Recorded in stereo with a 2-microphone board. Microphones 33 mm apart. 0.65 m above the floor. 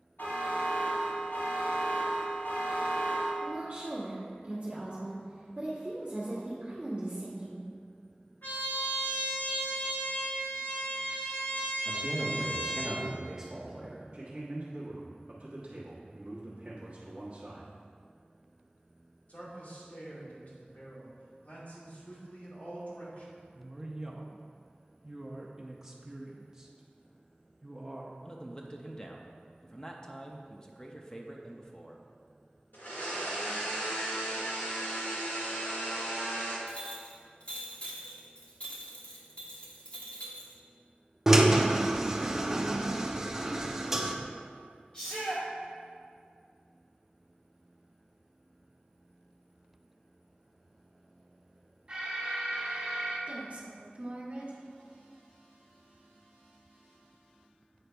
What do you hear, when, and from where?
0.2 s a buzzer: 70° left (ahead or behind), 2.5 m
3.4 s a woman speaking: 35° right (ahead or behind), 1.3 m
8.4 s a trumpet: 70° left (ahead or behind), 1.9 m
11.8 s a man speaking: 20° right (ahead or behind), 1.2 m
14.1 s a man speaking: 30° right (ahead or behind), 1.3 m
19.3 s a man speaking: 45° left (ahead or behind), 2 m
23.6 s a woman speaking: 20° right (ahead or behind), 0.6 m
28.2 s a man speaking: 20° left (ahead or behind), 0.5 m
32.7 s a blender: 70° left (ahead or behind), 1.9 m
36.7 s a clink: 35° left (ahead or behind), 1.4 m
41.3 s a drill: 15° right (ahead or behind), 0.6 m
44.9 s a shout: 25° left (ahead or behind), 1.9 m
51.9 s an alarm: 30° right (ahead or behind), 2 m
53.3 s a woman speaking: 45° right (ahead or behind), 1.3 m